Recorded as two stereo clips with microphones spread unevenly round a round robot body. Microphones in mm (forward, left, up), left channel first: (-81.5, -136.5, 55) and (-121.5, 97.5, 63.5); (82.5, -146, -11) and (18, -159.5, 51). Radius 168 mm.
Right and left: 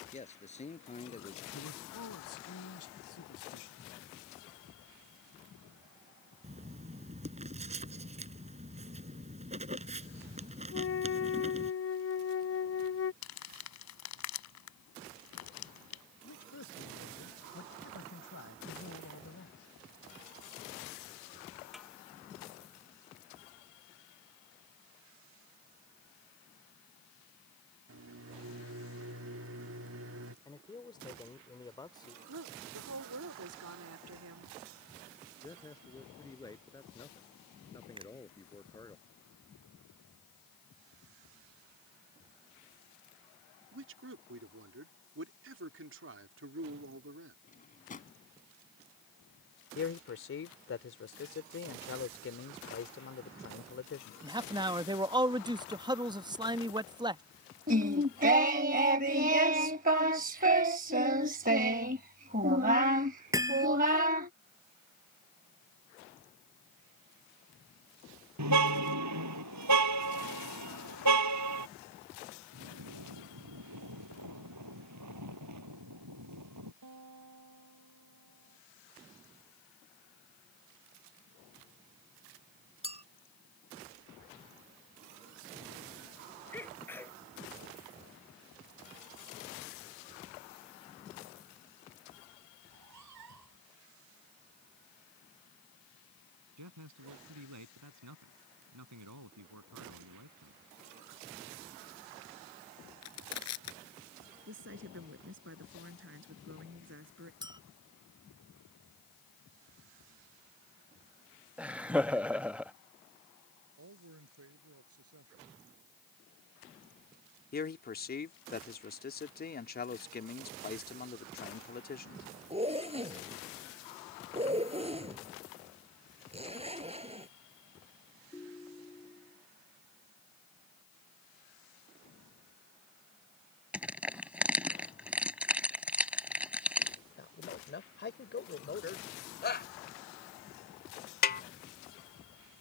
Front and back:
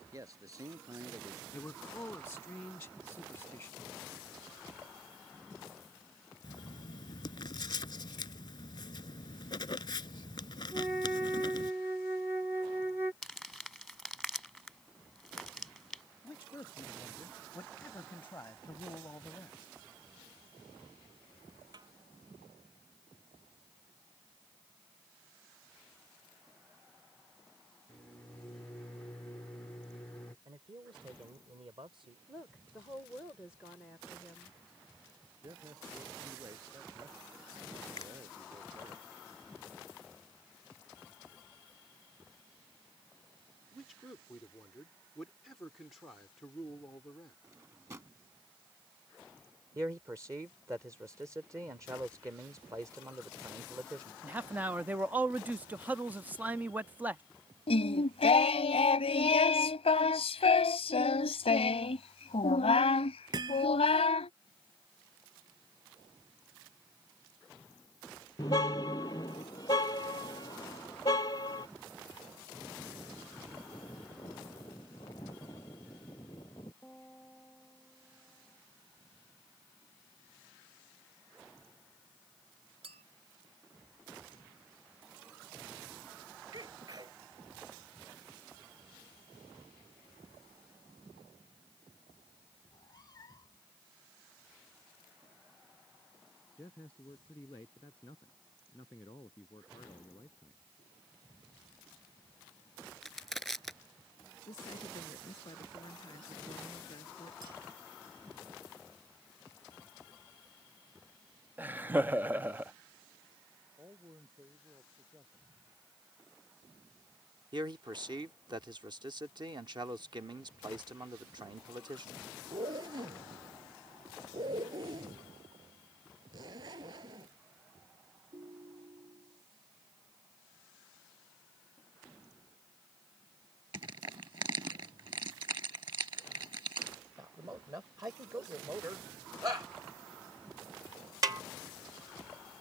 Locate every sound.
0.1 s a man speaking: 140° right; by 1.4 s 145° right
1.5 s a man speaking: 45° right
6.4 s writing: 30° left
10.7 s a flute: 90° right
13.2 s crumpling: 90° right
16.2 s a man speaking: 35° right
21.7 s a snare drum: 170° right
27.9 s a microwave: 70° left
30.4 s a man speaking: 150° right
32.3 s a woman speaking: 90° left
35.4 s a man speaking: 155° right
38.0 s a finger snap: 25° left
43.7 s a man speaking: 70° left
47.5 s a drawer: 135° right
49.8 s a man speaking: 110° right
54.2 s a man speaking: 40° left
57.7 s singing: 45° left
63.3 s hammering: 175° left
68.4 s a car horn: 70° left
72.5 s snoring: 75° left
76.8 s a guitar: 95° left
82.8 s a clink: 170° left
86.5 s a sneeze: 160° right
92.7 s a cat meowing: 70° left
96.6 s a man speaking: 85° left
103.0 s crushing: 90° right
104.5 s a woman speaking: 45° left
107.4 s a clink: 170° left
111.6 s laughter: 15° left
113.8 s a man speaking: 120° left
117.5 s a man speaking: 125° right
122.5 s a zipper: 165° left
128.3 s a ringtone: 160° right
133.7 s crushing: 175° right
137.2 s a man speaking: 120° right
139.4 s a shout: 125° right
141.2 s a snare drum: 130° right